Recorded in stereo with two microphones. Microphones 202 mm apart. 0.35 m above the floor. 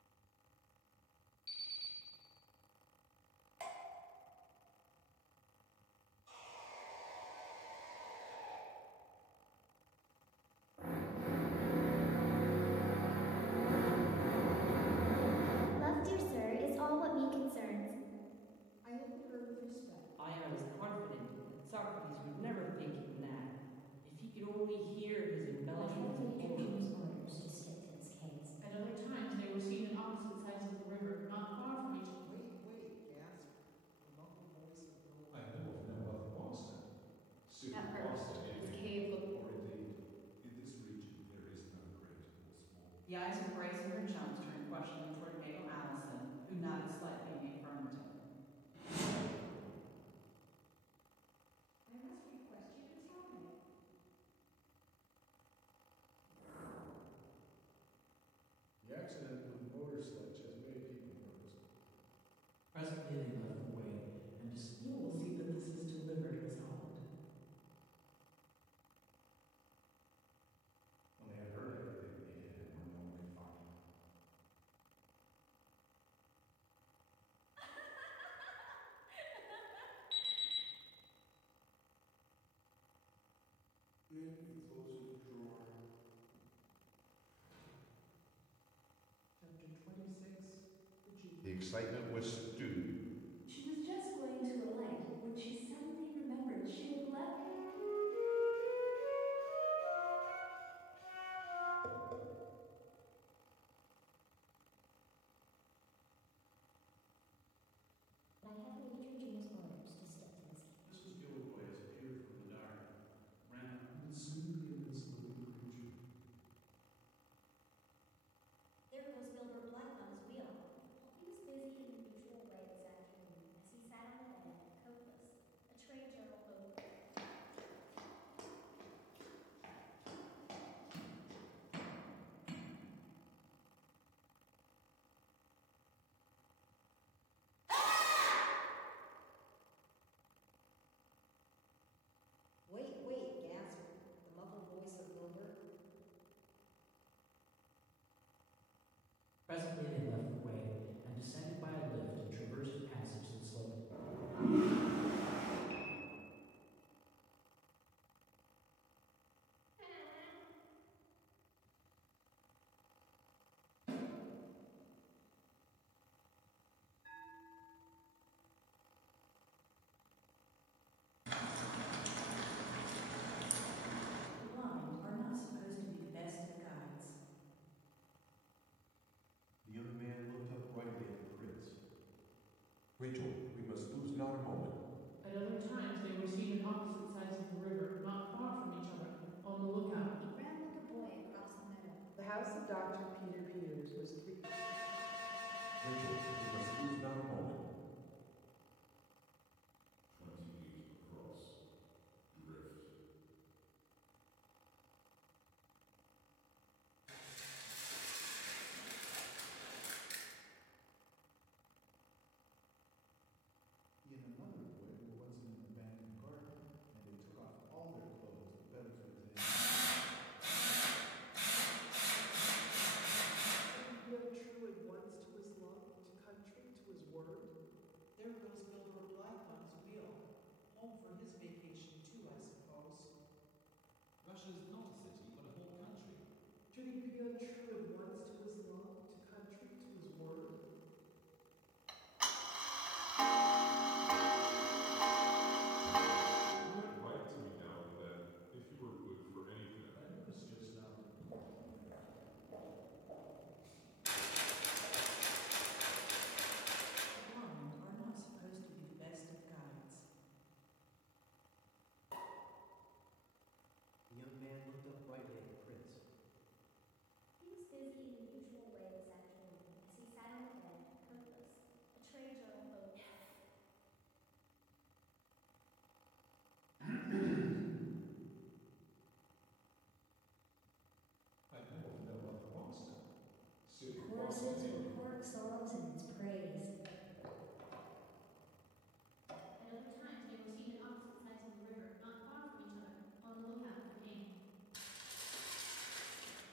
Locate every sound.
1.5 s an alarm clock: 15° left (ahead or behind), 1.1 m
3.6 s dripping: 5° right (ahead or behind), 0.9 m
6.3 s sawing: 75° right (ahead or behind), 2 m
10.8 s a drill: 50° right (ahead or behind), 1.1 m
15.8 s a woman speaking: centre (ahead or behind), 0.9 m
18.8 s a woman speaking: centre (ahead or behind), 1.0 m
20.2 s a man speaking: 30° right (ahead or behind), 0.9 m
25.8 s a woman speaking: 10° left (ahead or behind), 1.8 m
28.6 s a woman speaking: 50° right (ahead or behind), 1.6 m
32.2 s a woman speaking: 20° right (ahead or behind), 1.2 m
35.3 s a man speaking: 30° right (ahead or behind), 1.4 m
37.7 s a woman speaking: 40° right (ahead or behind), 1.2 m
39.3 s a man speaking: 40° right (ahead or behind), 1.6 m
43.1 s a woman speaking: 15° left (ahead or behind), 1.7 m
48.7 s a whoosh: 35° left (ahead or behind), 1.7 m
51.9 s a woman speaking: 25° left (ahead or behind), 1.7 m
56.2 s a whoosh: 60° right (ahead or behind), 1.2 m
58.8 s a man speaking: 20° right (ahead or behind), 1.0 m
62.7 s a man speaking: 50° right (ahead or behind), 1.7 m
64.8 s a woman speaking: 45° right (ahead or behind), 1.9 m
71.2 s a man speaking: 45° right (ahead or behind), 1.8 m
77.6 s laughter: 30° right (ahead or behind), 1.5 m
80.1 s an alarm clock: 30° right (ahead or behind), 1.4 m
84.1 s a drawer: 20° left (ahead or behind), 2.0 m
89.4 s a woman speaking: 15° left (ahead or behind), 1.1 m
91.4 s a man speaking: centre (ahead or behind), 0.8 m
93.5 s a woman speaking: 55° right (ahead or behind), 2 m
97.4 s a flute: 35° left (ahead or behind), 1.0 m
101.8 s tapping: 45° right (ahead or behind), 0.9 m
108.4 s a woman speaking: 20° left (ahead or behind), 0.9 m
110.8 s a man speaking: 45° right (ahead or behind), 1.7 m
113.9 s a man speaking: 30° right (ahead or behind), 1.7 m
118.9 s a woman speaking: 35° left (ahead or behind), 1.2 m
121.2 s a woman speaking: 15° left (ahead or behind), 1.5 m
126.8 s running footsteps: 15° right (ahead or behind), 0.7 m; by 131.8 s 40° right (ahead or behind), 3.5 m
130.9 s hammering: 45° right (ahead or behind), 1.4 m
137.7 s a scream: 15° right (ahead or behind), 1.5 m
142.7 s a woman speaking: 30° left (ahead or behind), 1.0 m
149.5 s a man speaking: 10° left (ahead or behind), 1.4 m
153.9 s a toilet flushing: 60° right (ahead or behind), 2 m
155.7 s a piano: 30° right (ahead or behind), 2 m
159.8 s a squeak: 45° right (ahead or behind), 0.8 m
163.9 s a snare drum: 60° right (ahead or behind), 1.8 m
167.0 s a bell: 15° right (ahead or behind), 1.7 m
171.3 s frying: 70° right (ahead or behind), 0.7 m
174.4 s a woman speaking: 10° right (ahead or behind), 2 m
179.6 s a man speaking: 45° right (ahead or behind), 1.8 m
183.0 s a man speaking: 20° right (ahead or behind), 1.3 m
185.2 s a woman speaking: 20° right (ahead or behind), 0.9 m
190.2 s a woman speaking: 40° left (ahead or behind), 1.2 m
192.2 s a woman speaking: 15° left (ahead or behind), 0.9 m
194.4 s an alarm: 25° right (ahead or behind), 1.5 m
195.8 s a man speaking: 15° right (ahead or behind), 1.5 m
200.1 s a man speaking: 55° right (ahead or behind), 1.8 m
207.1 s dishes clattering: 60° left (ahead or behind), 1.3 m
210.1 s chewing: 55° right (ahead or behind), 0.8 m
214.0 s a man speaking: 30° right (ahead or behind), 0.9 m
219.4 s a drill: 20° left (ahead or behind), 1.9 m
223.7 s a woman speaking: centre (ahead or behind), 0.8 m
228.2 s a woman speaking: 35° left (ahead or behind), 1.2 m
234.2 s a man speaking: 30° left (ahead or behind), 1.0 m
236.7 s a woman speaking: 50° left (ahead or behind), 1.4 m
241.9 s ticking: 5° right (ahead or behind), 0.6 m
246.6 s a man speaking: 20° left (ahead or behind), 1.3 m
249.9 s a man speaking: 5° left (ahead or behind), 1.4 m
251.2 s footsteps: 30° right (ahead or behind), 0.5 m; by 255.0 s 55° right (ahead or behind), 5 m
254.1 s a rattle: 65° left (ahead or behind), 0.7 m
257.2 s a woman speaking: 25° right (ahead or behind), 1.0 m
262.1 s a pop: 30° left (ahead or behind), 1.6 m
264.1 s a man speaking: 20° left (ahead or behind), 0.8 m
267.4 s a woman speaking: 15° right (ahead or behind), 0.9 m
272.9 s whispering: 25° left (ahead or behind), 1.7 m
276.8 s throat clearing: 70° right (ahead or behind), 1.1 m
281.5 s a man speaking: 30° right (ahead or behind), 1.5 m
283.9 s a woman speaking: 25° left (ahead or behind), 1.3 m
286.9 s a toilet flushing: 65° right (ahead or behind), 0.9 m
289.6 s a woman speaking: 35° left (ahead or behind), 2 m
294.7 s dishes clattering: 20° left (ahead or behind), 0.6 m